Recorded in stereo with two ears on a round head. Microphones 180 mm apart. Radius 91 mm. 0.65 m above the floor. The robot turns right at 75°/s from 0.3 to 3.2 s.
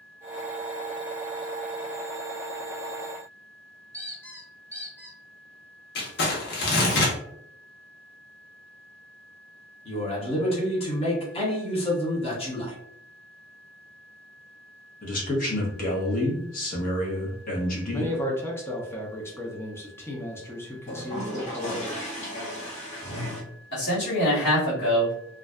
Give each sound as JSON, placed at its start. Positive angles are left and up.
{"t": 3.9, "sound": "a squeak", "side_deg": 10, "distance_m": 0.7}
{"t": 6.0, "sound": "crumpling", "side_deg": 50, "distance_m": 0.8}
{"t": 9.8, "sound": "a man speaking", "side_deg": 30, "distance_m": 1.1}
{"t": 15.0, "sound": "a man speaking", "side_deg": 40, "distance_m": 0.8}
{"t": 17.9, "sound": "a man speaking", "side_deg": 10, "distance_m": 0.5}
{"t": 20.9, "sound": "a toilet flushing", "side_deg": 40, "distance_m": 1.3}
{"t": 23.7, "sound": "a man speaking", "side_deg": 55, "distance_m": 1.5}